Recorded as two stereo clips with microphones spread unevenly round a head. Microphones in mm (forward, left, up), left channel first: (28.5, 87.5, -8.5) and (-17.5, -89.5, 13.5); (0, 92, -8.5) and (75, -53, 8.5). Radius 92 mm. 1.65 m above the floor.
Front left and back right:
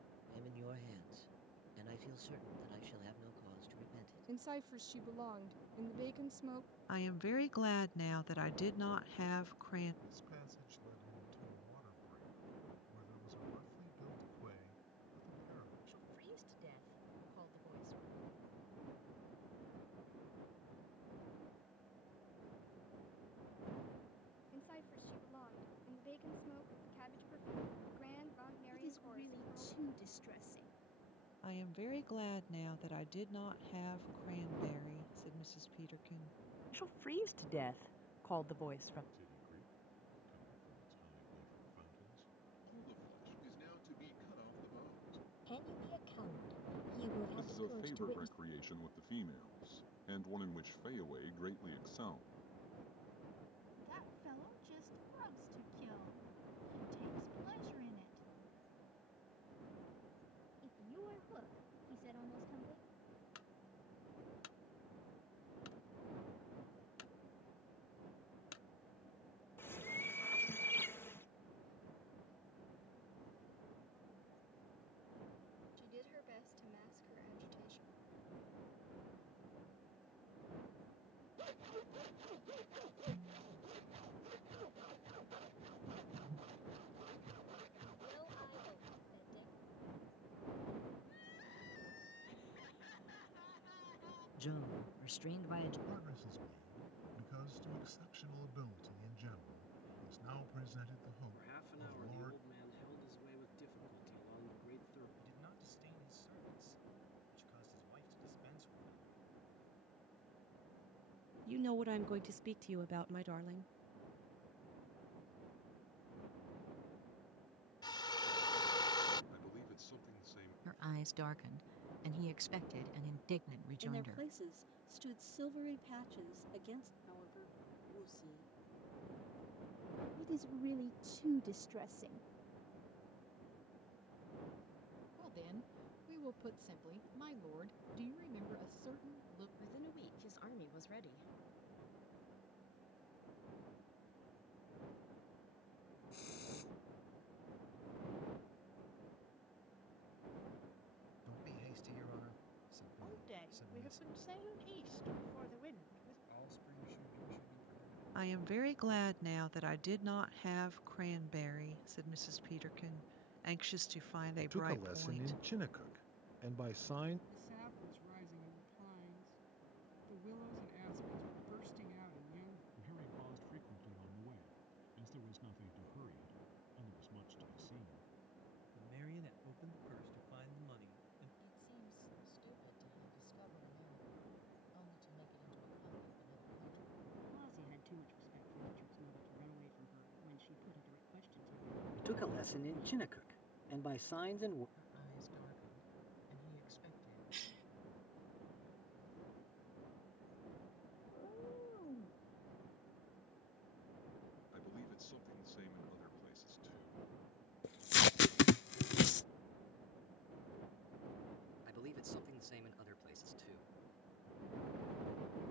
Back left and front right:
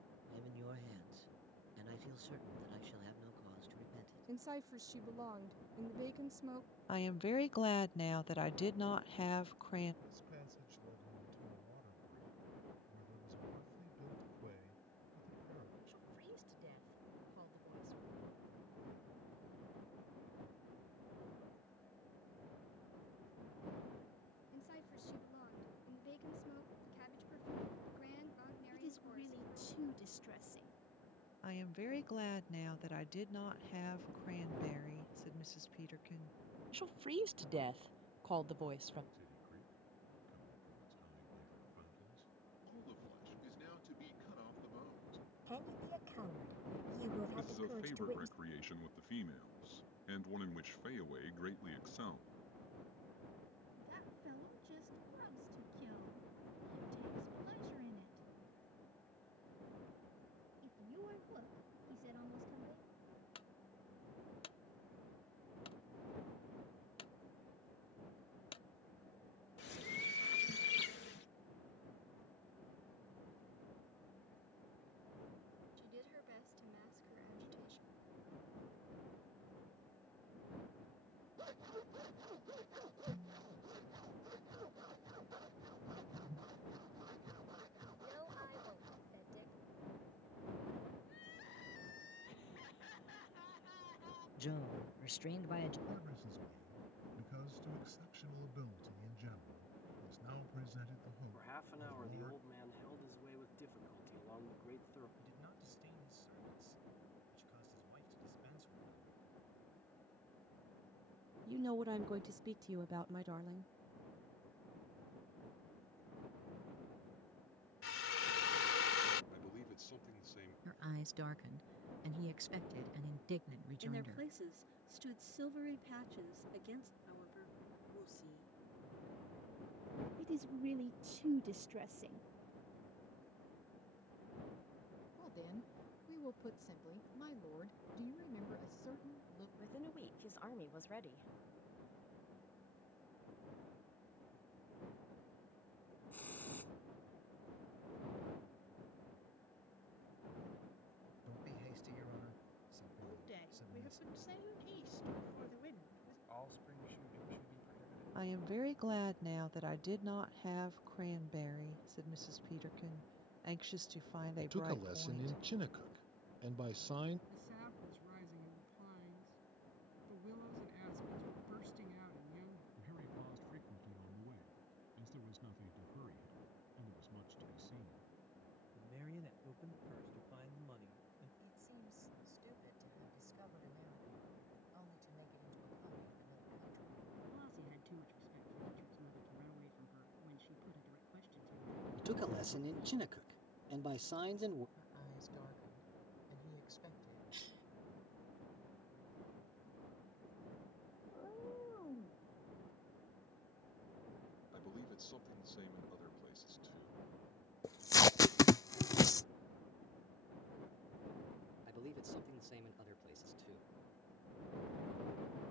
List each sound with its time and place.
0.3 s a man speaking: 60° right
4.3 s a woman speaking: 85° right
6.9 s a woman speaking: 60° left
10.0 s a man speaking: 110° right
15.8 s a woman speaking: 80° right
24.5 s a woman speaking: 160° left
28.7 s a woman speaking: 115° left
31.4 s a woman speaking: 130° left
36.7 s a woman speaking: 5° right
39.1 s a man speaking: 60° right
42.7 s a man speaking: 115° left
45.5 s a woman speaking: 10° left
47.4 s a man speaking: 145° left
53.8 s a woman speaking: 100° right
60.6 s a woman speaking: 25° right
63.4 s a clunk: 60° left
69.6 s a bird: 155° left
75.8 s a woman speaking: 60° right
81.4 s scissors: 105° right
88.0 s a woman speaking: 5° left
91.1 s crying: 110° left
94.4 s a man speaking: 90° left
95.9 s a man speaking: 100° right
101.3 s a man speaking: 40° left
105.2 s a man speaking: 80° right
111.5 s a woman speaking: 115° right
117.8 s a drill: 145° left
119.3 s a man speaking: 85° left
120.7 s a woman speaking: 95° right
123.8 s a woman speaking: 45° right
127.1 s a woman speaking: 145° left
130.2 s a woman speaking: 45° right
135.2 s a woman speaking: 170° right
139.6 s a woman speaking: 40° left
146.1 s a hiss: 35° left
151.3 s a man speaking: 100° right
153.0 s a woman speaking: 160° left
156.3 s a man speaking: 35° left
158.2 s a woman speaking: 135° right
164.4 s a man speaking: 45° right
167.3 s a woman speaking: 55° right
172.8 s a man speaking: 55° right
178.8 s a man speaking: 140° right
181.4 s a woman speaking: 10° left
187.3 s a woman speaking: 55° right
191.9 s a man speaking: 5° right
194.8 s a woman speaking: 50° left
197.3 s a cough: 130° right
201.1 s a cat meowing: 55° left
204.5 s a man speaking: 55° left
207.6 s tape being pulled: 45° left
211.7 s a man speaking: 120° right